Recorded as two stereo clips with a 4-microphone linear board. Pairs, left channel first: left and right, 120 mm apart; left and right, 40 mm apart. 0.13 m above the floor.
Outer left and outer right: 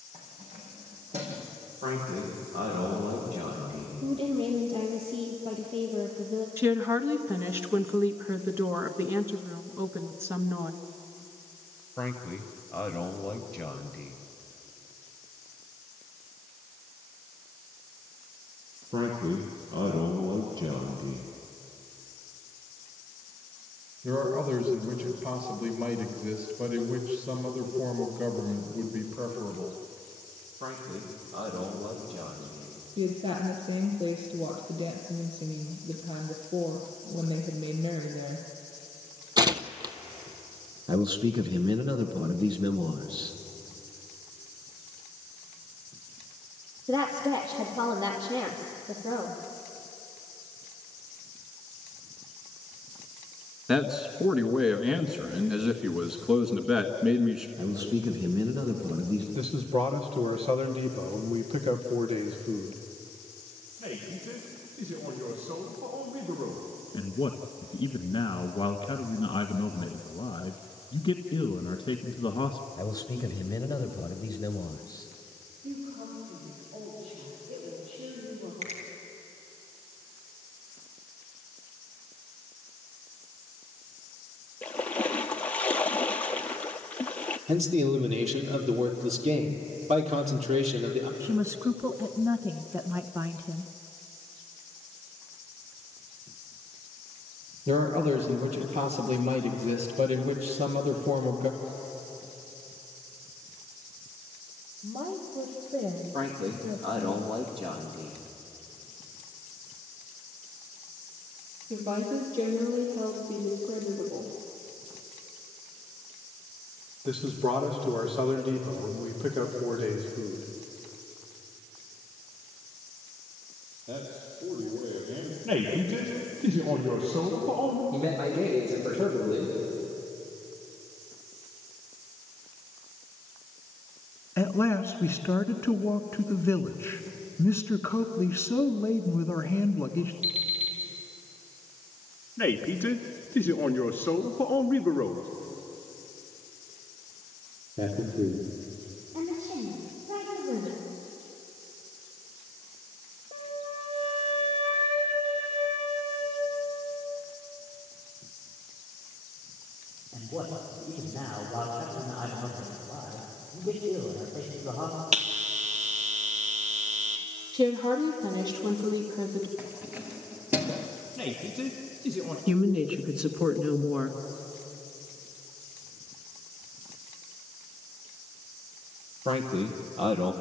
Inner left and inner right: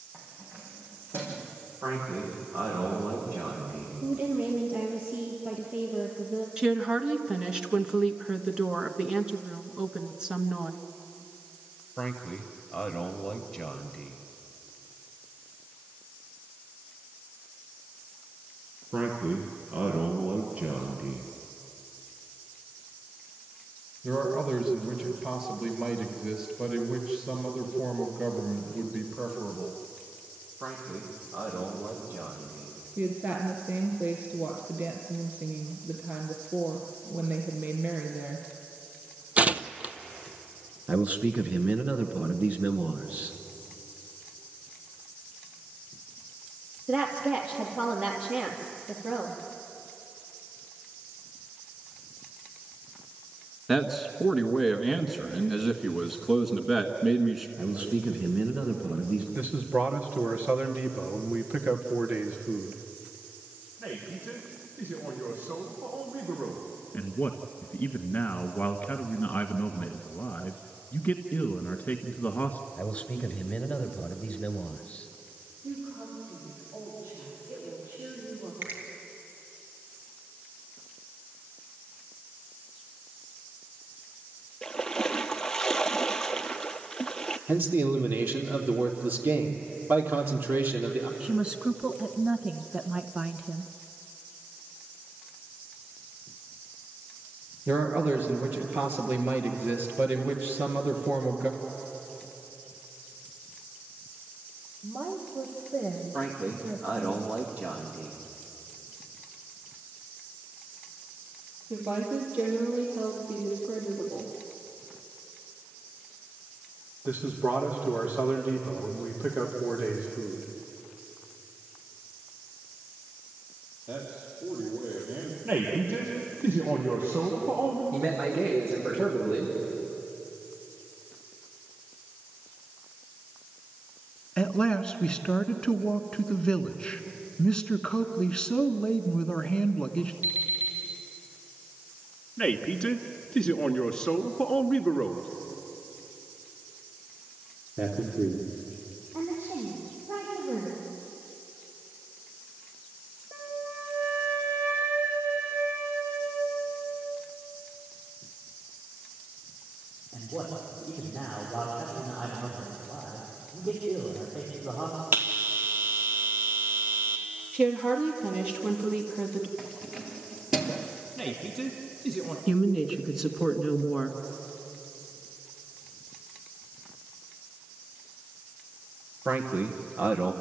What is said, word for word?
Frankly, I only enjoy reading. Food and raiment I receive by the favor of the will. She had hardly finished when Philippe heard the door of the anteroom open with some noise. Frankly, I don't like John Dee. Frankly, I don't like John Dee. There are others in which it possibly might exist, but in which some other form of government would be preferable. Frankly, I don't like John Dee. He had sat in the same place to watch the dancing and singing the time before, when they had made merry there. I will speak of him in another part of these memoirs. To that sketch had fallen that chance, the throne. That sporty way of answering, as if he was closing a bet, made me... Sh- I will speak of him in another part of these... This has brought us to our southern depot, and we pick up four days' food. Hey, Peter, is it on your soul or on River Road? And what if even now, while Katerina Ivanovna is alive, you get ill and are taken to the hospital? I will speak of him in another part of these memoirs. Do come to me, old chap. It will cheer you up. Hence the elimination of the worthless gain, by concentration of the... She must scruple at nothing that might bind him. There are others in which it possibly might exist, but in which some other form of government... My good friend... Frankly, I don't like John Dee. His life is generally held to be discreditable. This has brought us to our southern depot, and we pick up four days' food. That's forty way again. Hey, Peter, is it on your soul or on? He met my gaze imperturbably. At last we started to walk to the village. Mister Copley so laden with our hand luggage. Hey, Peter, is it on your soul or on River Road? Chapter three. On the chimney, right in the room. And what, even now, while Katerina Ivanovna is alive, you get ill and are taken to the hospital? She had hardly finished when Philippe heard the... Hey, Peter, is it on... Human nature could support no more. Frankly, I don't.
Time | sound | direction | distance
0.1 | keys jangling | 60° right (ahead or behind) | 4.5 m
1.8 | a man speaking | 75° right (ahead or behind) | 9 m
4.0 | a woman speaking | 45° right (ahead or behind) | 2.5 m
6.6 | a woman speaking | 20° right (ahead or behind) | 1.2 m
12.0 | a man speaking | centre (ahead or behind) | 2 m
18.9 | a man speaking | 35° right (ahead or behind) | 2.5 m
24.0 | a man speaking | 20° right (ahead or behind) | 2.0 m
30.6 | a man speaking | 55° right (ahead or behind) | 6 m
33.0 | a woman speaking | 45° right (ahead or behind) | 3.5 m
39.4 | tearing paper | 35° right (ahead or behind) | 0.6 m
40.9 | a man speaking | 35° right (ahead or behind) | 1.3 m
46.9 | a woman speaking | 35° right (ahead or behind) | 3.5 m
53.7 | a man speaking | 5° right (ahead or behind) | 1.2 m
57.6 | a man speaking | 30° right (ahead or behind) | 1.5 m
59.4 | a man speaking | 55° right (ahead or behind) | 1.9 m
63.8 | a man speaking | 65° right (ahead or behind) | 6.5 m
66.9 | a man speaking | 45° left (ahead or behind) | 1.4 m
72.8 | a man speaking | 30° left (ahead or behind) | 1.7 m
75.6 | a woman speaking | 80° right | 9.5 m
78.6 | a finger snap | 65° right (ahead or behind) | 3 m
84.6 | a splash | 10° left (ahead or behind) | 0.9 m
87.5 | a man speaking | 60° right (ahead or behind) | 3 m
91.2 | a woman speaking | 20° right (ahead or behind) | 1.1 m
97.7 | a man speaking | 60° right (ahead or behind) | 3 m
104.8 | a woman speaking | 55° right (ahead or behind) | 4 m
106.1 | a man speaking | 45° right (ahead or behind) | 4 m
111.7 | a woman speaking | 60° right (ahead or behind) | 3 m
117.0 | a man speaking | 50° right (ahead or behind) | 3.5 m
123.9 | a man speaking | 65° right (ahead or behind) | 4 m
125.5 | a man speaking | 55° right (ahead or behind) | 3 m
127.9 | a man speaking | 70° right (ahead or behind) | 9 m
134.4 | a man speaking | 20° left (ahead or behind) | 1.1 m
140.2 | an alarm clock | 60° right (ahead or behind) | 3 m
142.4 | a man speaking | 15° left (ahead or behind) | 1.2 m
147.8 | a man speaking | 40° right (ahead or behind) | 2 m
149.1 | a woman speaking | 75° right (ahead or behind) | 5 m
153.3 | a flute | 50° right (ahead or behind) | 2.0 m
160.1 | a man speaking | 25° right (ahead or behind) | 5.5 m
165.1 | a bell | 70° right (ahead or behind) | 1.9 m
167.5 | a woman speaking | 35° right (ahead or behind) | 3 m
169.6 | keys jangling | 15° right (ahead or behind) | 2 m
171.2 | a man speaking | 5° right (ahead or behind) | 4 m
172.5 | a woman speaking | 10° right (ahead or behind) | 1.4 m
179.2 | a man speaking | 55° right (ahead or behind) | 2 m